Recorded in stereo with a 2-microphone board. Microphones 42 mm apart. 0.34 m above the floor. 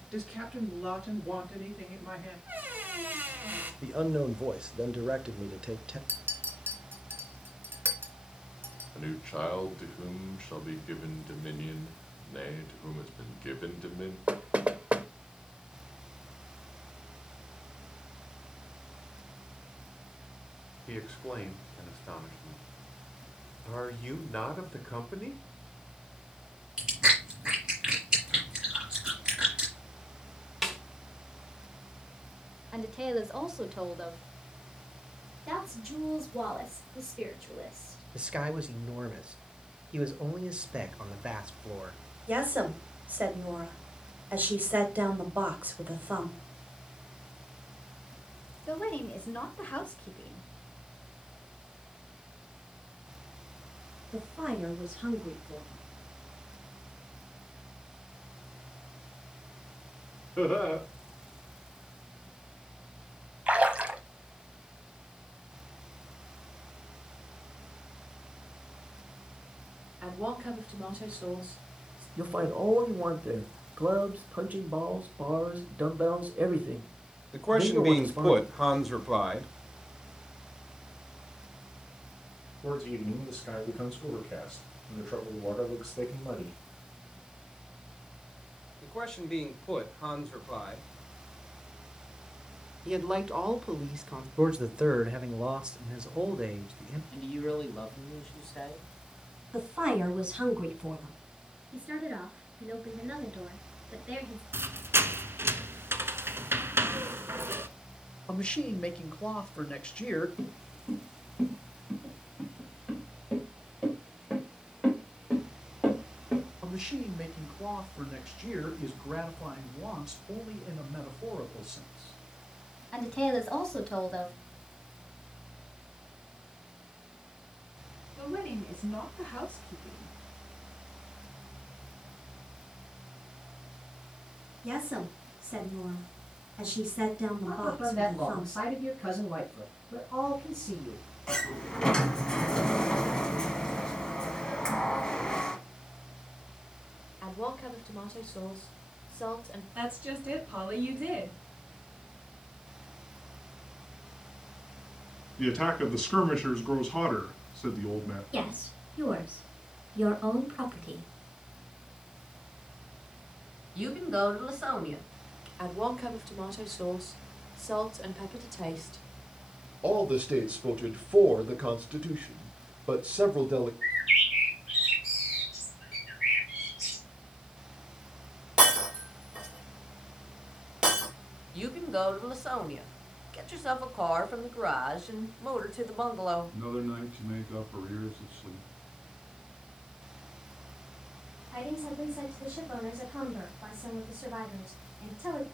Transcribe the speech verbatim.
Does Captain Lawton want anything at my hand? The unknown voice then directed me to take ten... A new child to whom shall be given dominion, nay, to whom has been given dominion. He exclaimed in astonishment. Are you not of the company? And a tale is also told of... That's Jules Wallace, the spiritualist. The sky was enormous. He was only a speck on the vast floor. Yes'm, said Nora, as she set down the box with a thumb. The wedding is not the housekeeping. The fire was hungry for him. And one cup of tomato sauce. You'll find all you want there. Clubs, punching balls, bars, dumbbells, everything. The question being put, Hans replied. Towards evening, the sky becomes overcast, and the troubled water looks thick and muddy. The question being put, Hans replied. He had liked all police constables. George the Third, having lost in his old age the empty. And do you really love me, as you say? The fire was hungry for them. He started off and opened another door, but there he... A machine making cloth for next year. A machine making cloth for next year is gratifying wants only in a metaphorical sense. And a tale is also told of... The wedding is not the housekeeping. Yes'm, said Nora, as she set down the box with that long sight of your cousin Whitefoot, where all can see you. Add one cup of tomato sauce, salt, and... That's just it, Polly, you did. The attack of the skirmishers grows hotter, said the old man. Yes, yours. Your own property. You can go to Lasonia. Add one cup of tomato sauce, salt, and pepper to taste. All the states voted for the Constitution, but several delegates... You can go to Lasonia. Get yourself a car from the garage and motor to the bungalow. Another night to make up arrears of sleep. Tidings have been sent to the ship owners at Humber by some of the survivors, and tele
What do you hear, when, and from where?
0.1 s a woman speaking: centre (ahead or behind), 4.5 m; by 2.4 s 15° right (ahead or behind), 5 m
2.5 s a squeak: 45° right (ahead or behind), 1.2 m
3.8 s a man speaking: 20° right (ahead or behind), 0.9 m
6.1 s a clink: 60° right (ahead or behind), 1.5 m
8.9 s a man speaking: 25° left (ahead or behind), 1.4 m
14.3 s knocking: 30° right (ahead or behind), 0.6 m
20.9 s a man speaking: 20° left (ahead or behind), 1.0 m
26.8 s chewing: 10° right (ahead or behind), 5.5 m
30.6 s a snare drum: 5° left (ahead or behind), 1.4 m
32.7 s a woman speaking: 10° right (ahead or behind), 0.8 m
35.5 s a woman speaking: centre (ahead or behind), 5 m
38.1 s a man speaking: 25° right (ahead or behind), 0.9 m
42.3 s a woman speaking: 45° right (ahead or behind), 2.0 m
48.7 s a woman speaking: 35° left (ahead or behind), 0.9 m
54.1 s a woman speaking: 10° right (ahead or behind), 4 m
60.4 s laughter: 15° left (ahead or behind), 3 m
63.5 s a splash: 30° right (ahead or behind), 1.0 m
70.0 s a woman speaking: 20° right (ahead or behind), 4 m
72.2 s a man speaking: 35° right (ahead or behind), 1.2 m
77.3 s a man speaking: centre (ahead or behind), 1.0 m
82.6 s a man speaking: 5° left (ahead or behind), 1.7 m
88.8 s a man speaking: 15° left (ahead or behind), 1.5 m
92.8 s a man speaking: 15° right (ahead or behind), 0.8 m
94.4 s a man speaking: 20° right (ahead or behind), 0.9 m
97.1 s a man speaking: 15° left (ahead or behind), 1.9 m
99.5 s a woman speaking: 25° right (ahead or behind), 3 m
101.7 s a woman speaking: 25° right (ahead or behind), 5 m
104.5 s a squeak: 75° right (ahead or behind), 0.6 m
108.3 s a man speaking: 25° left (ahead or behind), 1.1 m
110.4 s footsteps: 5° left (ahead or behind), 6 m; by 116.5 s 10° left (ahead or behind), 3 m
116.6 s a man speaking: 10° right (ahead or behind), 1.4 m
122.9 s a woman speaking: 15° left (ahead or behind), 2.5 m
128.2 s a woman speaking: 30° left (ahead or behind), 3 m
134.6 s a woman speaking: 15° right (ahead or behind), 4 m
137.5 s a man speaking: 15° left (ahead or behind), 4 m
141.3 s a sliding door: 15° left (ahead or behind), 1.0 m
147.2 s a woman speaking: 30° left (ahead or behind), 1.0 m
149.8 s a woman speaking: 25° right (ahead or behind), 3 m
155.4 s a man speaking: 5° left (ahead or behind), 3 m
158.3 s a woman speaking: 25° right (ahead or behind), 4 m
163.8 s a woman speaking: 15° right (ahead or behind), 4 m
165.6 s a woman speaking: centre (ahead or behind), 1.3 m
169.8 s a man speaking: 30° right (ahead or behind), 1.1 m
173.8 s a bird: centre (ahead or behind), 4 m
178.6 s breaking glass: 15° right (ahead or behind), 4.5 m
181.5 s a woman speaking: 10° right (ahead or behind), 1.3 m
186.5 s a man speaking: 35° right (ahead or behind), 3.5 m
191.5 s a woman speaking: 15° right (ahead or behind), 2 m